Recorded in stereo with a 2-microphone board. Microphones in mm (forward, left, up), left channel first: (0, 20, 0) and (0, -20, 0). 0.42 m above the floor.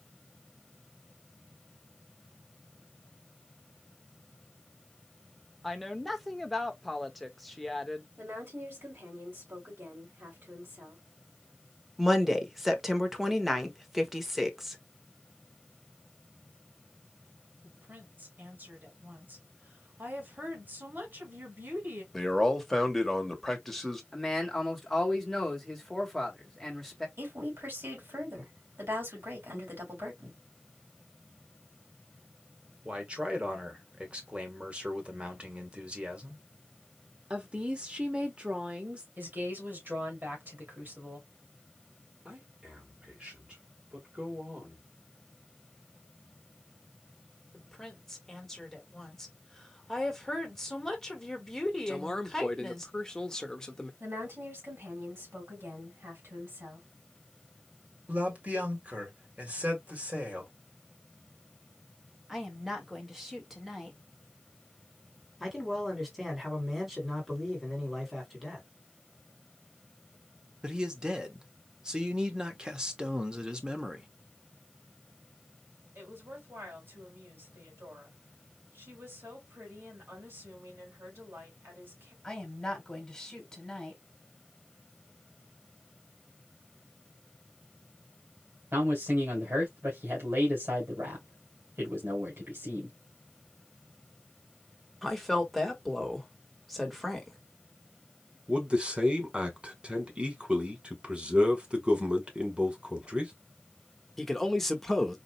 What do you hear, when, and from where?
5.6 s a woman speaking: centre (ahead or behind), 0.7 m
8.2 s a woman speaking: 60° right (ahead or behind), 3 m
12.0 s a woman speaking: 5° right (ahead or behind), 1.0 m
17.6 s a woman speaking: 50° right (ahead or behind), 1.8 m
22.1 s a man speaking: 5° left (ahead or behind), 1.3 m
24.1 s a man speaking: 5° left (ahead or behind), 1.6 m
27.2 s a woman speaking: 70° right (ahead or behind), 3 m
32.9 s a man speaking: 30° right (ahead or behind), 1.3 m
37.3 s a woman speaking: 30° right (ahead or behind), 0.8 m
39.2 s a woman speaking: 50° right (ahead or behind), 2 m
42.2 s a man speaking: 30° right (ahead or behind), 1.8 m
47.5 s a woman speaking: 10° left (ahead or behind), 1.6 m
51.9 s a man speaking: 15° left (ahead or behind), 0.8 m
54.0 s a woman speaking: 70° right (ahead or behind), 3 m
58.1 s a man speaking: 40° right (ahead or behind), 1.9 m
62.3 s a woman speaking: 5° right (ahead or behind), 1.4 m
65.4 s a man speaking: 5° right (ahead or behind), 1.9 m
70.6 s a man speaking: 20° right (ahead or behind), 0.8 m
76.0 s a woman speaking: 70° right (ahead or behind), 3 m
82.2 s a woman speaking: 15° left (ahead or behind), 1.7 m
88.7 s a man speaking: 65° right (ahead or behind), 2 m
95.0 s a woman speaking: centre (ahead or behind), 1.6 m
98.5 s a man speaking: 25° right (ahead or behind), 1.3 m
104.2 s a man speaking: 5° left (ahead or behind), 0.9 m